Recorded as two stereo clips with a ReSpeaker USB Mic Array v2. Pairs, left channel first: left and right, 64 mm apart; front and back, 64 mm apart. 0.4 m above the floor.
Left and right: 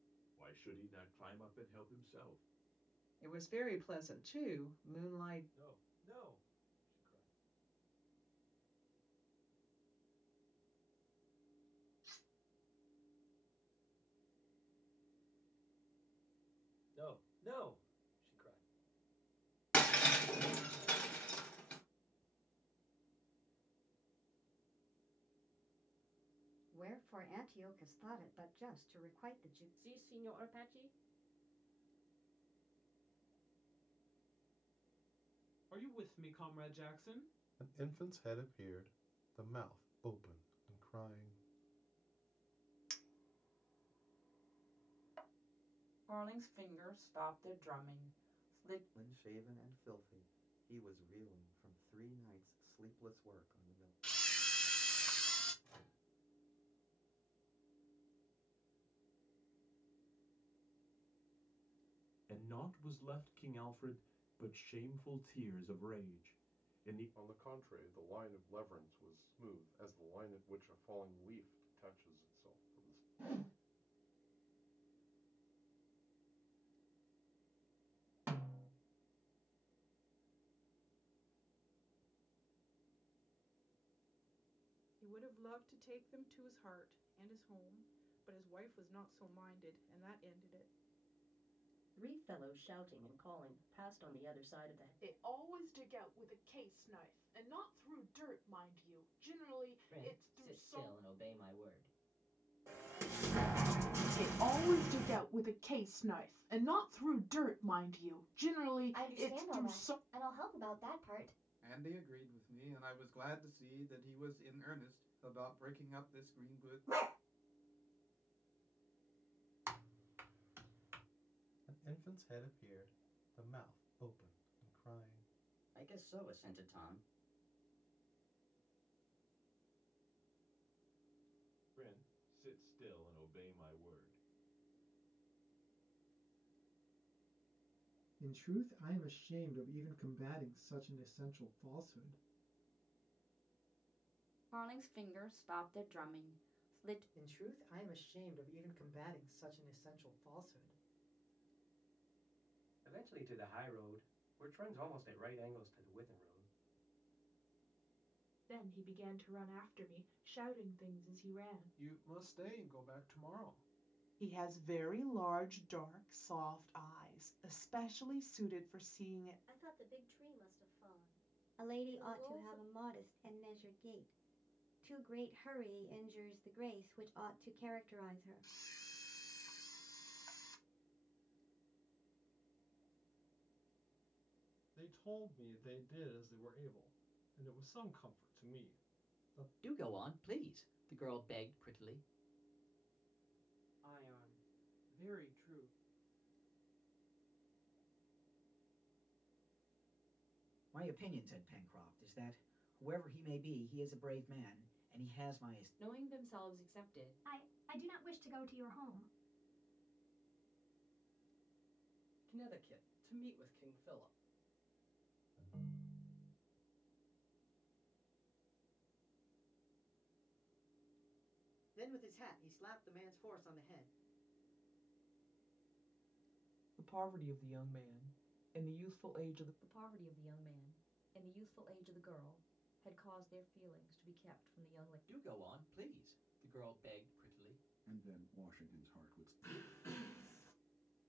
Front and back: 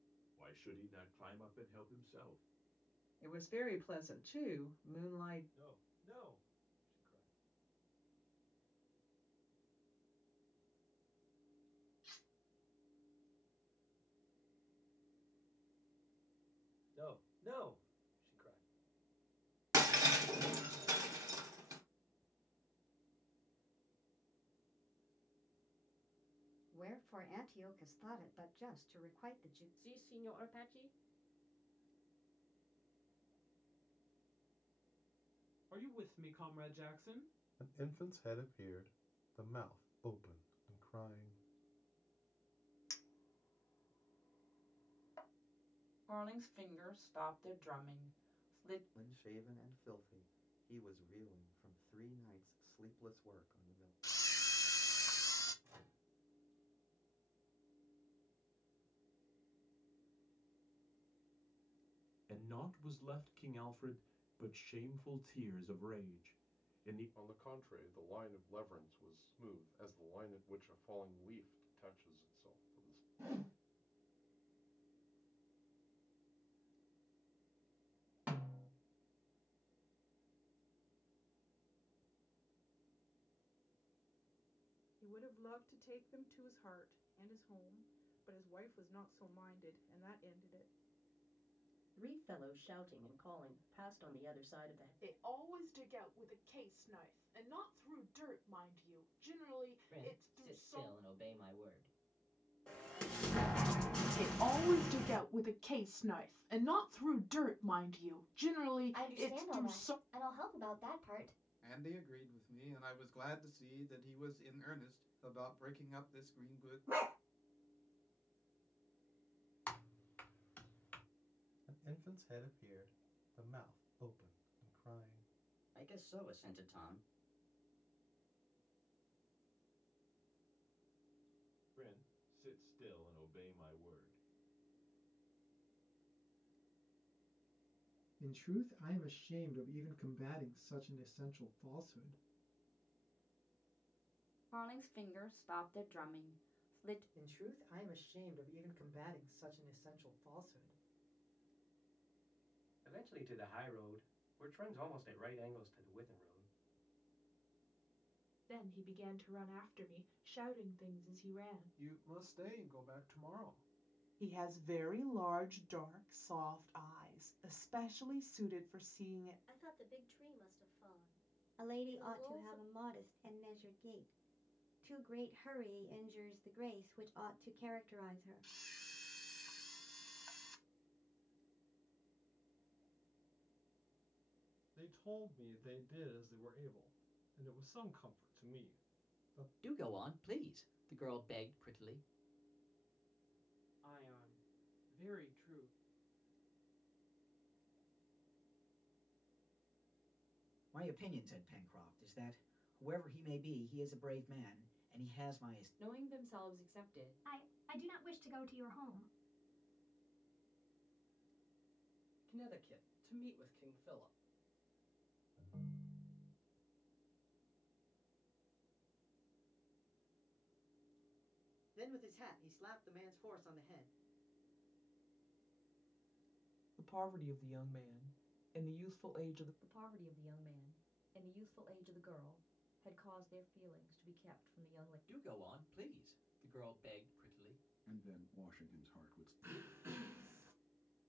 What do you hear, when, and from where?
0.4 s a man speaking: 80° left, 1.1 m; by 2.4 s 135° right, 1.4 m
3.2 s a woman speaking: 25° left, 1.3 m
5.5 s a man speaking: 105° right, 2 m
12.0 s cutlery clinking: 105° right, 2 m
16.9 s a man speaking: 170° right, 1.6 m
19.7 s breaking glass: 160° left, 1.2 m
26.7 s a woman speaking: 85° right, 0.9 m
29.8 s a man speaking: 55° right, 0.9 m
35.7 s a woman speaking: 170° left, 0.9 m
37.6 s a man speaking: 10° left, 1.1 m
42.9 s a clink: 10° left, 0.6 m
46.1 s a woman speaking: 100° right, 2.5 m
49.0 s a man speaking: 60° right, 1.0 m
54.0 s a camera shutter: 15° left, 0.6 m
55.6 s a microwave: 160° left, 1.3 m
62.3 s a man speaking: 80° left, 1.2 m
67.2 s a man speaking: 75° right, 1.6 m
73.2 s a whoosh: 140° right, 2 m
78.3 s a snare drum: 125° right, 1.9 m
85.0 s a woman speaking: straight ahead, 1.0 m
92.0 s a woman speaking: 130° right, 2.5 m
95.0 s a woman speaking: 140° right, 2 m
99.9 s a man speaking: 110° right, 2.5 m
102.7 s an explosion: 80° right, 2.5 m
104.2 s a woman speaking: 95° right, 2.5 m
108.9 s a woman speaking: 115° right, 2.5 m
111.6 s a man speaking: 85° right, 1.0 m
116.9 s a dog barking: 120° right, 1.7 m
119.7 s typing on a keyboard: 60° right, 0.9 m
121.7 s a man speaking: 140° left, 1.4 m
125.8 s a man speaking: 125° right, 2.5 m
131.8 s a man speaking: 140° right, 2 m
138.2 s a man speaking: 80° right, 2 m
144.5 s a woman speaking: 30° right, 1.0 m
147.2 s a man speaking: straight behind, 1.6 m
152.8 s a man speaking: 100° right, 2.5 m
158.5 s a woman speaking: 115° right, 1.5 m
161.8 s a man speaking: straight behind, 1.1 m
164.2 s a woman speaking: 155° left, 1.0 m
169.5 s a woman speaking: 90° right, 1.8 m
171.6 s a woman speaking: 140° right, 1.1 m
178.4 s a camera shutter: 90° left, 0.7 m
184.8 s a man speaking: 135° left, 1.9 m
189.6 s a man speaking: 70° left, 0.8 m
193.8 s a man speaking: 100° right, 2 m
200.7 s a man speaking: 125° right, 1.2 m
205.8 s a woman speaking: 140° left, 1.5 m
207.2 s a woman speaking: 130° right, 3 m
212.3 s a man speaking: 120° right, 1.8 m
215.4 s a ringtone: 170° right, 0.7 m
221.8 s a man speaking: 125° left, 1.7 m
226.8 s a woman speaking: 90° right, 0.8 m
229.6 s a woman speaking: straight behind, 1.0 m
235.1 s a man speaking: 120° right, 2.5 m
237.9 s a man speaking: 90° right, 2 m
239.4 s throat clearing: 135° left, 1.4 m